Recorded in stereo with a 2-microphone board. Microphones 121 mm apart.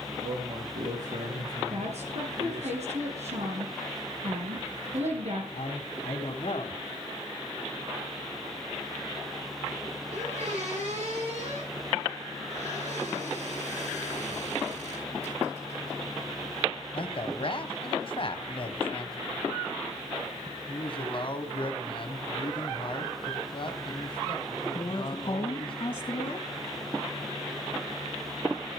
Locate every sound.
0.2 s a man speaking: 75° right (ahead or behind), 4.5 m; by 2.7 s 70° right (ahead or behind), 5 m
1.7 s a woman speaking: 65° right (ahead or behind), 3.5 m
5.5 s a man speaking: 55° left (ahead or behind), 2.5 m
10.1 s a squeak: 70° right (ahead or behind), 9 m
16.9 s a man speaking: 45° left (ahead or behind), 1.8 m
20.7 s a man speaking: 45° left (ahead or behind), 2 m
24.8 s a woman speaking: 45° left (ahead or behind), 3 m